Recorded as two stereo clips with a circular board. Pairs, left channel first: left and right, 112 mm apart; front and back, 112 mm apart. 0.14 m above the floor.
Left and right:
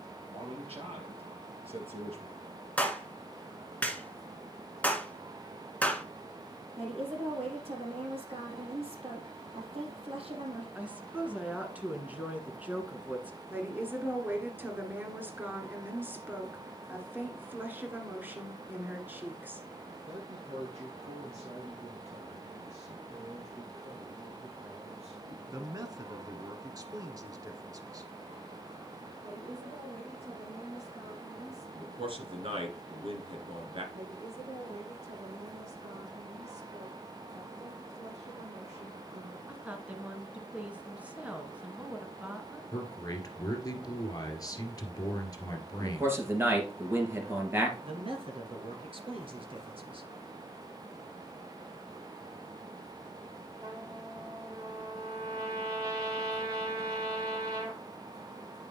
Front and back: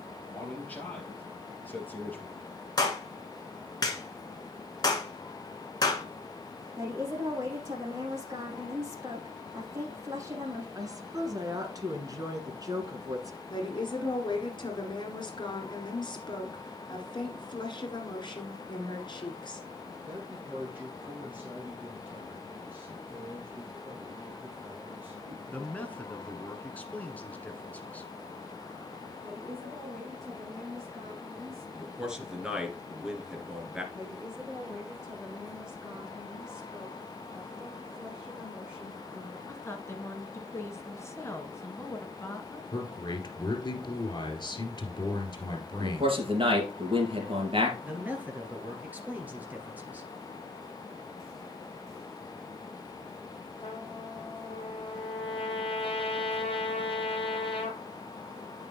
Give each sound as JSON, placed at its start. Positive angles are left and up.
{"t": 0.3, "sound": "a man speaking", "azimuth_deg": -75, "distance_m": 2.5}
{"t": 2.8, "sound": "a clap", "azimuth_deg": 20, "distance_m": 1.5}
{"t": 6.8, "sound": "a woman speaking", "azimuth_deg": -115, "distance_m": 4.5}
{"t": 10.8, "sound": "a woman speaking", "azimuth_deg": -155, "distance_m": 1.8}
{"t": 13.5, "sound": "a woman speaking", "azimuth_deg": -25, "distance_m": 2.0}
{"t": 20.0, "sound": "a man speaking", "azimuth_deg": -105, "distance_m": 3.0}
{"t": 25.5, "sound": "a man speaking", "azimuth_deg": -65, "distance_m": 1.2}
{"t": 29.2, "sound": "a woman speaking", "azimuth_deg": -90, "distance_m": 3.5}
{"t": 31.7, "sound": "a man speaking", "azimuth_deg": -100, "distance_m": 2.0}
{"t": 33.9, "sound": "a woman speaking", "azimuth_deg": -100, "distance_m": 7.0}
{"t": 39.5, "sound": "a woman speaking", "azimuth_deg": -30, "distance_m": 1.8}
{"t": 42.7, "sound": "a man speaking", "azimuth_deg": 40, "distance_m": 2.0}
{"t": 45.8, "sound": "a man speaking", "azimuth_deg": -155, "distance_m": 3.0}
{"t": 47.8, "sound": "a man speaking", "azimuth_deg": -105, "distance_m": 2.0}
{"t": 53.6, "sound": "a trumpet", "azimuth_deg": -40, "distance_m": 2.0}